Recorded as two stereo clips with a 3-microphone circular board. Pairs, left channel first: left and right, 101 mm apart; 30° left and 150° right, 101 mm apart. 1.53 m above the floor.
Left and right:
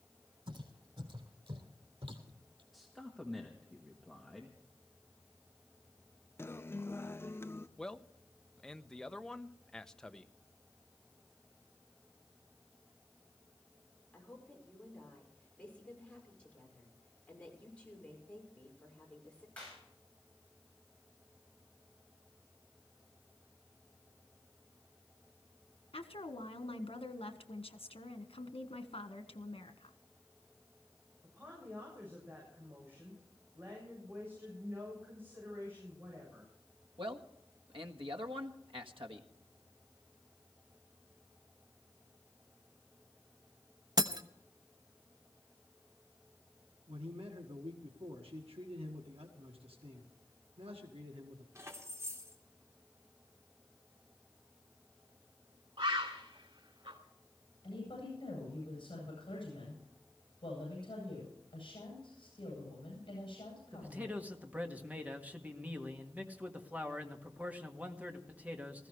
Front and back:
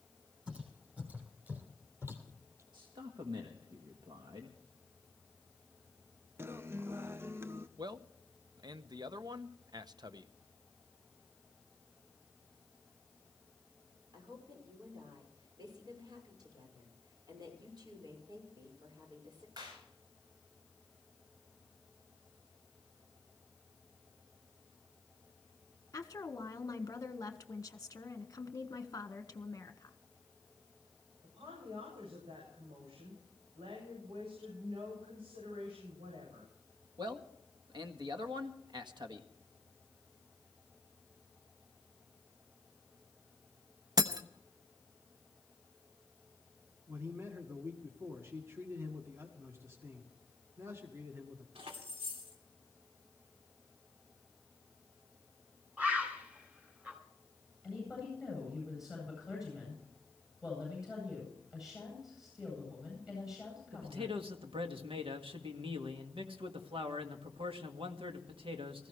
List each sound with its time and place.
0.5 s footsteps: 70° right, 4 m; by 2.6 s 95° right, 3 m
2.7 s a man speaking: straight behind, 1.6 m
6.4 s a guitar: 150° left, 0.6 m
7.8 s a man speaking: 175° left, 0.8 m
14.1 s a woman speaking: 165° left, 6 m
19.6 s a clap: 170° left, 9.5 m
25.9 s a woman speaking: 85° left, 1.5 m
31.2 s a woman speaking: 155° right, 7.5 m
37.0 s a man speaking: 115° right, 1.6 m
44.0 s breaking glass: 120° right, 1.0 m
46.9 s a man speaking: 85° right, 1.7 m
51.5 s keys jangling: 150° right, 3 m
55.8 s a bird: 75° right, 3 m
57.6 s a woman speaking: 120° left, 9 m
63.7 s a man speaking: 165° right, 1.9 m